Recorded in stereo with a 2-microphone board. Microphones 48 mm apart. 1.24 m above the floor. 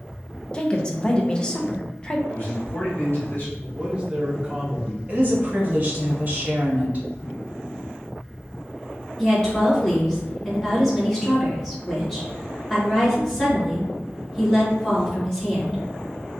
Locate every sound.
0.5 s a woman speaking: 20° left (ahead or behind), 0.5 m
2.3 s a man speaking: 40° left (ahead or behind), 1.4 m
3.6 s a man speaking: 20° right (ahead or behind), 0.9 m
5.1 s a woman speaking: 35° right (ahead or behind), 1.2 m
9.2 s a woman speaking: 5° left (ahead or behind), 1.6 m